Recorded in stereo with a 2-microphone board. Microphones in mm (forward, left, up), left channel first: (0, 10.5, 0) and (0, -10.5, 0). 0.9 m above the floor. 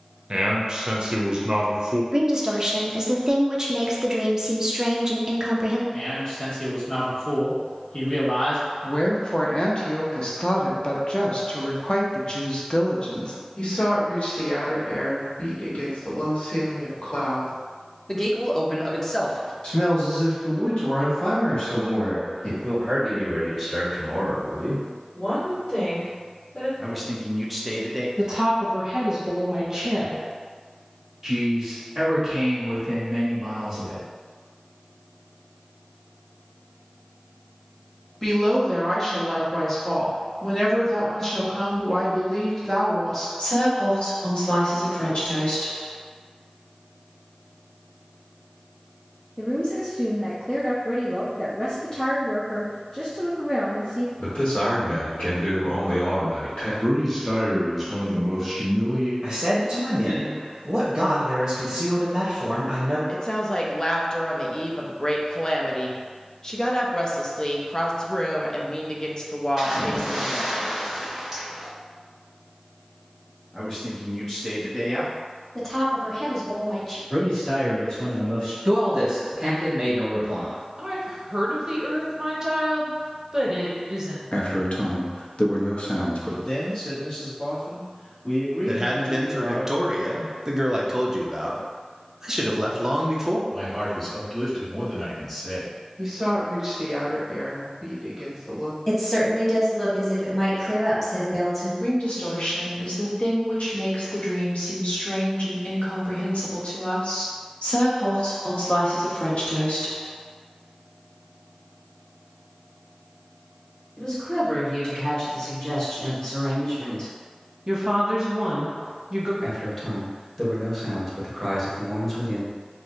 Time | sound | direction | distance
0.3 | a man speaking | 40° right (ahead or behind) | 0.6 m
2.1 | a woman speaking | 30° right (ahead or behind) | 0.5 m
5.9 | a man speaking | 35° left (ahead or behind) | 0.9 m
8.8 | a woman speaking | 45° left (ahead or behind) | 0.6 m
13.6 | a woman speaking | 65° left (ahead or behind) | 1.0 m
18.1 | a man speaking | 15° left (ahead or behind) | 0.5 m
19.6 | a man speaking | 55° left (ahead or behind) | 1.3 m
22.6 | a man speaking | 5° left (ahead or behind) | 1.7 m
25.1 | a woman speaking | 45° left (ahead or behind) | 1.8 m
26.8 | a man speaking | centre (ahead or behind) | 0.6 m
28.2 | a woman speaking | 25° right (ahead or behind) | 0.9 m
31.2 | a man speaking | 5° right (ahead or behind) | 1.7 m
38.2 | a woman speaking | 10° left (ahead or behind) | 1.0 m
43.4 | a woman speaking | 65° left (ahead or behind) | 1.6 m
49.4 | a woman speaking | 25° left (ahead or behind) | 0.7 m
54.2 | a man speaking | 55° left (ahead or behind) | 1.1 m
56.8 | a man speaking | 5° right (ahead or behind) | 1.0 m
59.2 | a man speaking | 40° right (ahead or behind) | 0.9 m
63.1 | a woman speaking | 30° left (ahead or behind) | 0.5 m
69.6 | a splash | 15° right (ahead or behind) | 1.5 m
73.5 | a man speaking | 20° left (ahead or behind) | 0.9 m
75.5 | a woman speaking | 10° left (ahead or behind) | 0.7 m
77.1 | a man speaking | 50° left (ahead or behind) | 1.6 m
78.7 | a man speaking | 35° right (ahead or behind) | 1.5 m
80.8 | a woman speaking | 30° right (ahead or behind) | 0.6 m
84.3 | a man speaking | 60° left (ahead or behind) | 0.7 m
86.4 | a man speaking | 40° left (ahead or behind) | 1.5 m
88.7 | a man speaking | 25° right (ahead or behind) | 0.5 m
93.5 | a man speaking | 15° left (ahead or behind) | 1.9 m
96.0 | a woman speaking | 20° right (ahead or behind) | 0.9 m
98.9 | a woman speaking | 15° left (ahead or behind) | 1.4 m
101.8 | a woman speaking | 65° left (ahead or behind) | 1.0 m
107.6 | a woman speaking | 75° left (ahead or behind) | 0.9 m
114.0 | a woman speaking | 45° left (ahead or behind) | 1.9 m
117.7 | a woman speaking | 30° right (ahead or behind) | 0.7 m
119.4 | a man speaking | 15° left (ahead or behind) | 1.0 m